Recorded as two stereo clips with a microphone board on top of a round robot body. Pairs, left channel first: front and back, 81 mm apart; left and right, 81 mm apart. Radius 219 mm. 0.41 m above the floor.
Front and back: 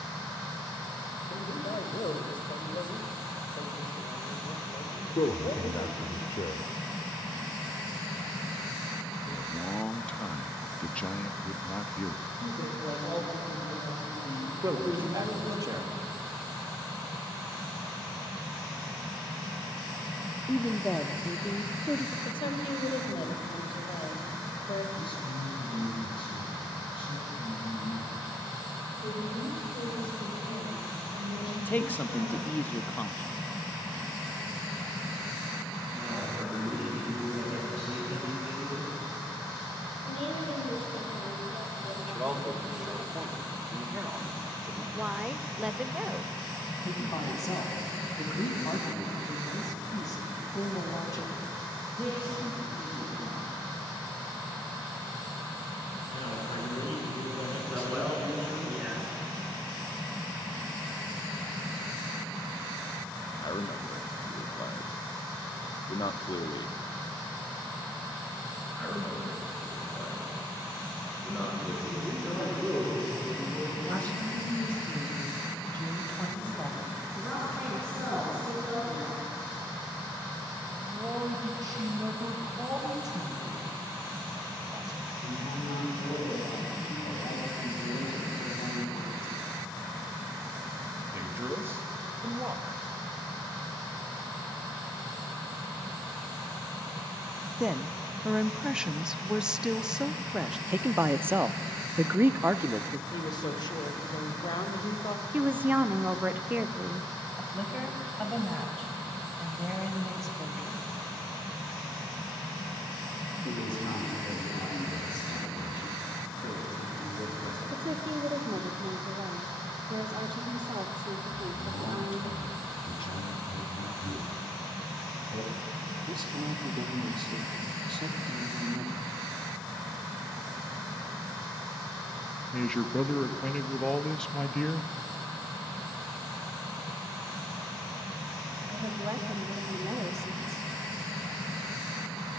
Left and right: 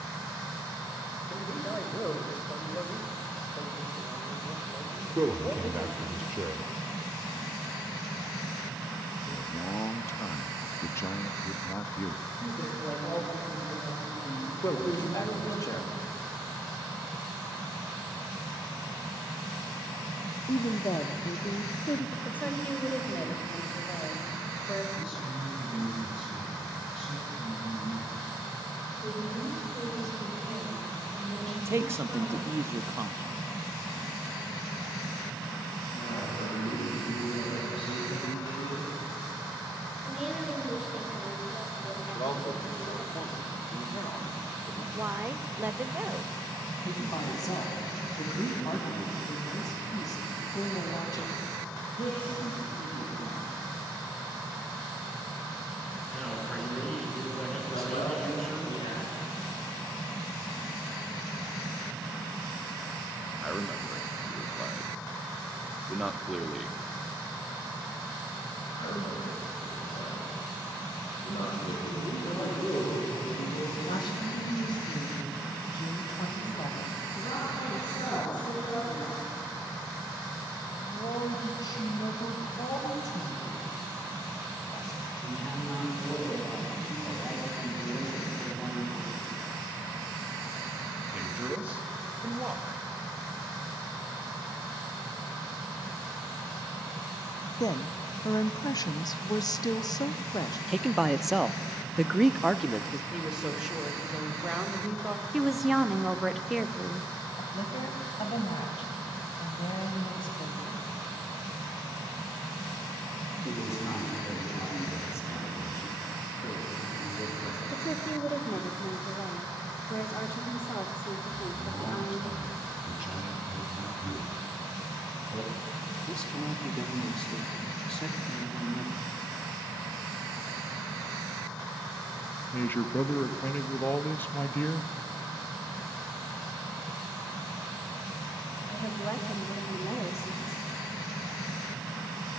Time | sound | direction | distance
1.3 | a man speaking | 20° left | 2.5 m
5.1 | a man speaking | 15° right | 1.5 m
9.3 | a man speaking | 65° left | 0.9 m
12.4 | a man speaking | 25° left | 8.5 m
14.6 | a man speaking | 135° left | 1.9 m
20.5 | a woman speaking | 75° left | 1.1 m
22.2 | a woman speaking | 20° left | 2.5 m
24.9 | a man speaking | 5° right | 7.5 m
29.0 | a woman speaking | straight ahead | 4 m
31.6 | a man speaking | 55° right | 0.8 m
35.9 | a man speaking | 85° left | 5.5 m
40.0 | a woman speaking | 10° right | 9 m
42.0 | a man speaking | 100° left | 3 m
44.9 | a woman speaking | 115° right | 1.2 m
46.8 | a man speaking | 45° left | 4 m
51.9 | a man speaking | 75° left | 8 m
56.1 | a man speaking | straight ahead | 8.5 m
57.7 | a man speaking | 85° left | 6 m
63.4 | a man speaking | 5° right | 1.2 m
68.7 | a man speaking | 80° left | 9 m
71.8 | a man speaking | 85° left | 7.5 m
73.8 | a woman speaking | 70° left | 4 m
77.2 | a woman speaking | 70° left | 8.5 m
80.7 | a man speaking | 100° left | 3 m
85.2 | a man speaking | 5° left | 4.5 m
91.1 | a man speaking | 150° right | 1.5 m
97.6 | a woman speaking | 100° left | 0.9 m
100.7 | a man speaking | 170° right | 0.8 m
103.1 | a woman speaking | 10° right | 2.5 m
105.3 | a woman speaking | 175° right | 1.2 m
107.4 | a woman speaking | 85° left | 4 m
113.4 | a man speaking | 30° left | 6 m
117.7 | a woman speaking | 145° left | 1.8 m
121.3 | a man speaking | 15° right | 3.5 m
126.1 | a man speaking | 170° left | 1.7 m
132.5 | a man speaking | 70° left | 1.0 m
138.7 | a woman speaking | 135° left | 1.8 m